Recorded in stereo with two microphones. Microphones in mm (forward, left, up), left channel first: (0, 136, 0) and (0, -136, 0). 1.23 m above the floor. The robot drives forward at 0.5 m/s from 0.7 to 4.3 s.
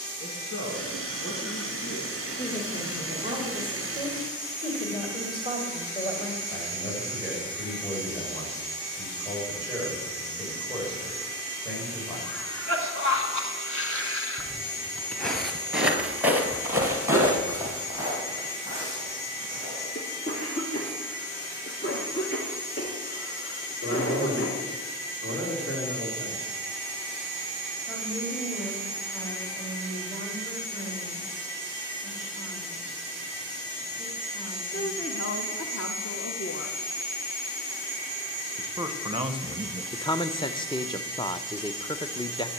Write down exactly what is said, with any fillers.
If so, what do you do? He has been out of his food. He could not be responsible for what might happen. Never forget, a pretty boy did that once. He was called the sheriff, but the chorus was saying goodbye. First pronouncement. The common sense stage of thought is a perfectly definite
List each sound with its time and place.
0.2 s a man speaking: 65° left (ahead or behind), 2.5 m; by 2.1 s 75° left (ahead or behind), 2 m
2.4 s a woman speaking: 40° left (ahead or behind), 3.5 m; by 6.4 s 55° left (ahead or behind), 2.5 m
6.5 s a man speaking: 20° left (ahead or behind), 6.5 m
12.3 s a cough: 85° left, 2.5 m
14.4 s footsteps: 10° left (ahead or behind), 1.8 m; by 19.9 s 10° right (ahead or behind), 5 m
19.9 s a cough: 45° left (ahead or behind), 1.4 m
23.8 s a man speaking: 85° left, 3.5 m
27.9 s a woman speaking: 5° left (ahead or behind), 3.5 m
34.7 s a woman speaking: 60° left (ahead or behind), 0.9 m
38.6 s a man speaking: 20° right (ahead or behind), 1.0 m
39.9 s a man speaking: 15° left (ahead or behind), 0.6 m